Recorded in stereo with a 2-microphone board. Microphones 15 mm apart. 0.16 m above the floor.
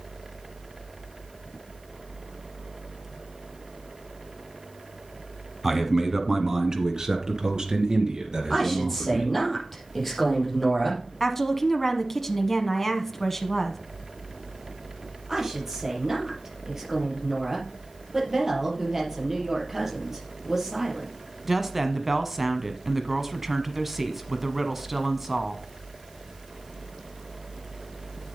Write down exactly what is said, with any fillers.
I have made up my mind to accept a post in India that has I been should say me. Not, exclaimed Nora. After looking around the kitchen again, I asked where she was. I should say not, exclaimed Nora. But Belle, who had some New York cousins, was silent. Just then the bell sounded, and the girls returned to their seats with the riddle still unsolved.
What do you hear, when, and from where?
5.6 s a man speaking: 20° right (ahead or behind), 1.3 m; by 9.3 s 70° right (ahead or behind), 3.5 m
8.5 s a woman speaking: centre (ahead or behind), 4.5 m
11.2 s a woman speaking: 15° left (ahead or behind), 1.0 m
15.3 s a woman speaking: 25° right (ahead or behind), 4.5 m
21.5 s a woman speaking: 20° right (ahead or behind), 1.0 m